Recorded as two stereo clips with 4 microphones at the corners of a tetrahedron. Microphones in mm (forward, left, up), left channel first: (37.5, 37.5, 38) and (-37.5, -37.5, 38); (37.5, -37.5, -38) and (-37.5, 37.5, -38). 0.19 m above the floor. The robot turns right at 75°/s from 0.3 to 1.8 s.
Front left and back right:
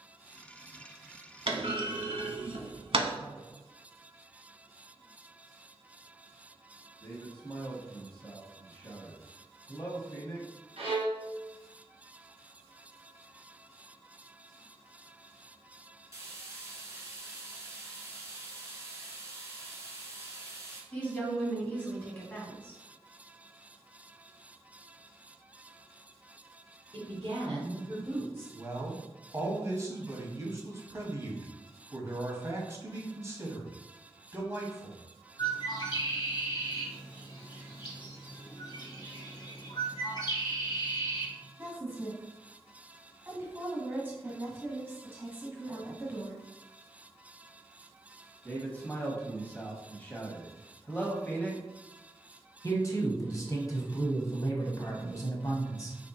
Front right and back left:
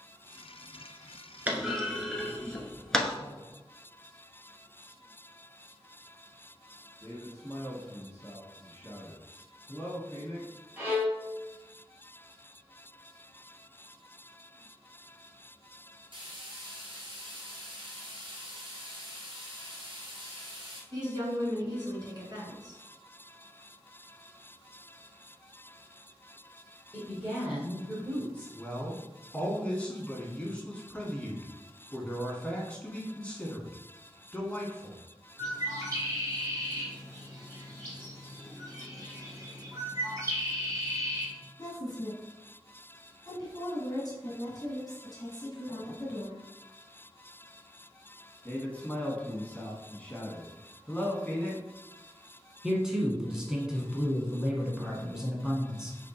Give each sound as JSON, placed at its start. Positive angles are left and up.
{"t": 1.5, "sound": "a clunk", "azimuth_deg": -155, "distance_m": 0.9}
{"t": 7.0, "sound": "a man speaking", "azimuth_deg": 5, "distance_m": 1.1}
{"t": 10.8, "sound": "a violin", "azimuth_deg": -150, "distance_m": 1.9}
{"t": 16.1, "sound": "frying", "azimuth_deg": 165, "distance_m": 1.3}
{"t": 20.9, "sound": "a woman speaking", "azimuth_deg": 120, "distance_m": 1.9}
{"t": 26.9, "sound": "a woman speaking", "azimuth_deg": -150, "distance_m": 2.5}
{"t": 28.6, "sound": "a man speaking", "azimuth_deg": -110, "distance_m": 1.2}
{"t": 35.4, "sound": "a bird", "azimuth_deg": 80, "distance_m": 1.5}
{"t": 41.6, "sound": "a woman speaking", "azimuth_deg": -75, "distance_m": 1.6}
{"t": 48.5, "sound": "a man speaking", "azimuth_deg": 0, "distance_m": 1.2}
{"t": 52.6, "sound": "a man speaking", "azimuth_deg": 55, "distance_m": 1.2}